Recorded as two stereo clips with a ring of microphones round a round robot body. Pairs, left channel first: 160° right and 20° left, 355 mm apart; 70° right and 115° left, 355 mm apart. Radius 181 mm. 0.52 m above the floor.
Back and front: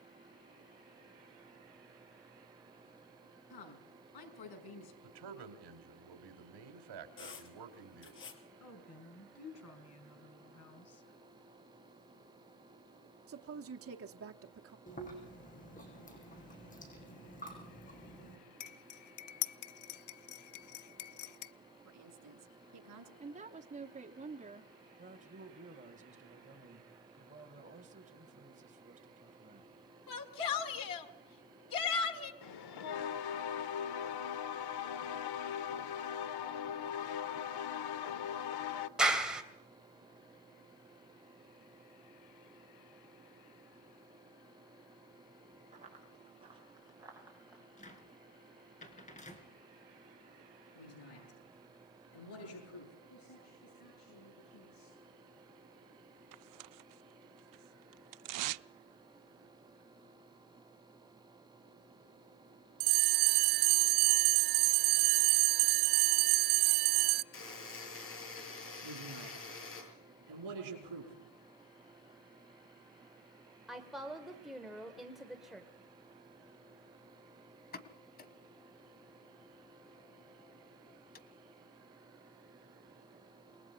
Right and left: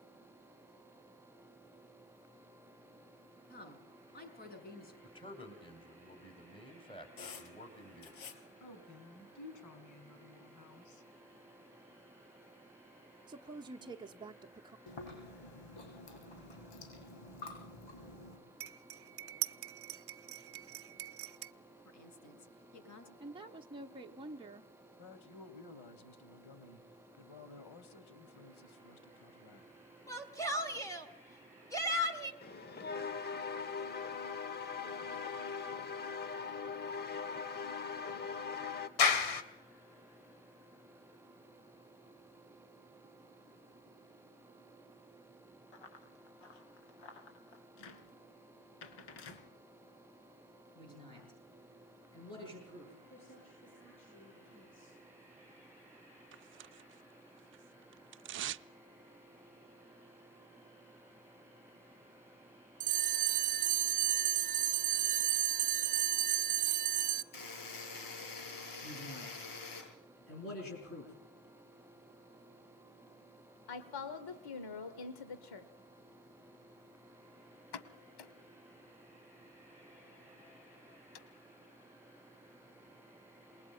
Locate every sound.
3.5 s a woman speaking: 135° right, 5.5 m
5.0 s a man speaking: 10° left, 3 m
7.2 s a squeak: 100° right, 3 m
8.6 s a woman speaking: 110° right, 5 m
13.3 s a woman speaking: 40° left, 0.9 m
14.9 s chewing: 90° right, 6 m
18.6 s cutlery clinking: 165° left, 0.7 m
21.9 s a woman speaking: 25° right, 5 m
23.2 s a woman speaking: 55° left, 0.9 m
25.0 s a man speaking: 45° right, 2.5 m
30.1 s a shout: 145° right, 2.0 m
32.4 s a bell: 130° right, 0.8 m
39.0 s a clap: 65° right, 2.5 m
45.7 s running footsteps: 50° right, 7 m; by 47.6 s 65° right, 5.5 m
47.8 s a cupboard door: 85° right, 3 m
50.8 s a man speaking: 145° right, 8 m
53.1 s a woman speaking: 125° right, 9.5 m
56.3 s tearing paper: 55° left, 0.5 m
62.8 s a bell: 45° left, 0.6 m
67.3 s a buzzer: 100° right, 9 m
68.8 s a man speaking: 15° right, 6 m
73.7 s a woman speaking: 65° right, 1.7 m
77.7 s a pop: 90° right, 1.5 m